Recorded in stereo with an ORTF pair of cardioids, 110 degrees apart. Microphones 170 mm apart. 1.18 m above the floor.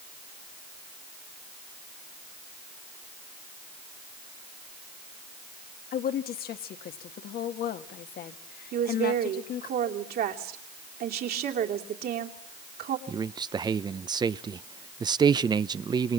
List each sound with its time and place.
5.9 s a woman speaking: 65° left, 1.7 m
8.7 s a woman speaking: 65° right, 3 m
13.1 s a man speaking: 25° right, 0.5 m